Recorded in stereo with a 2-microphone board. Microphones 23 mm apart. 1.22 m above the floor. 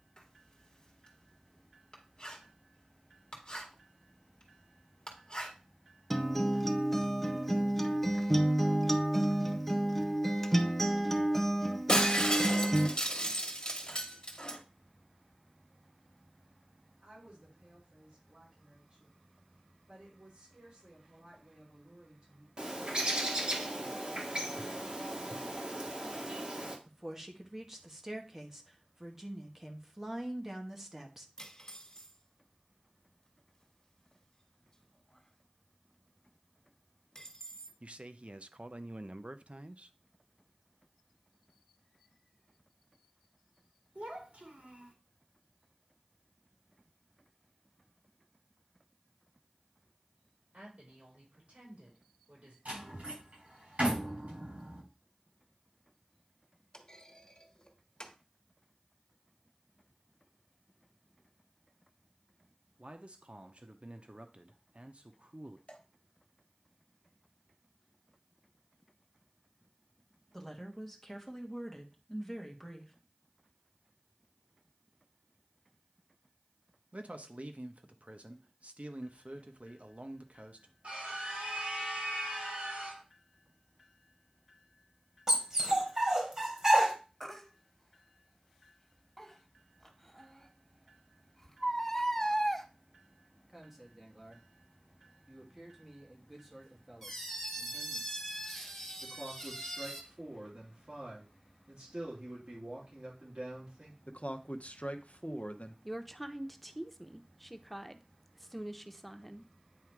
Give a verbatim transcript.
Before she could reach the staircase, Virginia came flying down the steps. You say he has called on you a number of times? Anthony only pretended, or does... Why this calm should have been interrupted, and so cruelly. The letter was carefully worded and very brief. Let us leave him for the present, stealing furtively along the coast. Come, said Danglars. You appear to me a good sort of fellow, and hang me. The clock would strike four, then five, and still he would be walking up and down thinking. The clock would strike four, then... You are trying to tease me, she cried, as soon as she saw him.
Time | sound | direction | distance
0.2 | writing | 35° left (ahead or behind) | 2 m
6.1 | a guitar | 10° left (ahead or behind) | 0.7 m
11.9 | breaking glass | 35° left (ahead or behind) | 1.4 m
17.0 | a woman speaking | 55° right (ahead or behind) | 4 m
22.6 | a bird | 40° right (ahead or behind) | 1.5 m
26.9 | a woman speaking | 15° right (ahead or behind) | 1.2 m
31.4 | cutlery clinking | 30° left (ahead or behind) | 1.4 m
37.8 | a man speaking | 65° right (ahead or behind) | 0.5 m
44.0 | a child speaking | 80° right | 2.5 m
50.5 | a woman speaking | 60° right (ahead or behind) | 4.5 m
52.6 | a door slam | 75° right (ahead or behind) | 5.5 m
56.7 | a clunk | 40° left (ahead or behind) | 1.2 m
62.8 | a man speaking | 55° right (ahead or behind) | 0.7 m
65.7 | dripping | 60° left (ahead or behind) | 1.4 m
70.3 | a woman speaking | 5° left (ahead or behind) | 1.8 m
76.9 | a man speaking | 80° right | 0.9 m
80.8 | a scream | 60° right (ahead or behind) | 4 m
85.3 | a dog barking | 25° right (ahead or behind) | 1.7 m
87.2 | a baby crying | 10° left (ahead or behind) | 1.1 m
93.5 | a man speaking | 10° right (ahead or behind) | 2 m
97.0 | a squeak | 5° left (ahead or behind) | 1.5 m
99.0 | a man speaking | 55° right (ahead or behind) | 3 m
104.1 | a man speaking | 80° left | 0.8 m
105.8 | a woman speaking | 5° left (ahead or behind) | 0.7 m